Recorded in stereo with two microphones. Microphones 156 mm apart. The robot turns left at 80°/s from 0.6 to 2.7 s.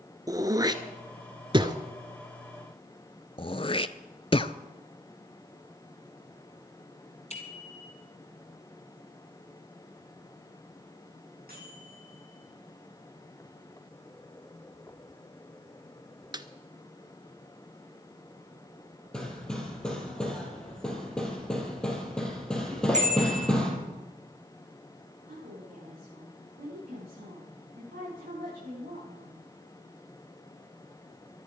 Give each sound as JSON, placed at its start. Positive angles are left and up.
{"t": 0.3, "sound": "throat clearing", "side_deg": -25, "distance_m": 1.0}
{"t": 3.4, "sound": "throat clearing", "side_deg": 35, "distance_m": 0.5}
{"t": 7.3, "sound": "a bicycle bell", "side_deg": 45, "distance_m": 2.5}
{"t": 11.5, "sound": "a microwave", "side_deg": -75, "distance_m": 5.0}
{"t": 16.3, "sound": "a snare drum", "side_deg": -30, "distance_m": 0.7}
{"t": 19.1, "sound": "hammering", "side_deg": 5, "distance_m": 3.5}
{"t": 22.9, "sound": "a bicycle bell", "side_deg": -50, "distance_m": 5.0}
{"t": 25.3, "sound": "a woman speaking", "side_deg": -65, "distance_m": 7.0}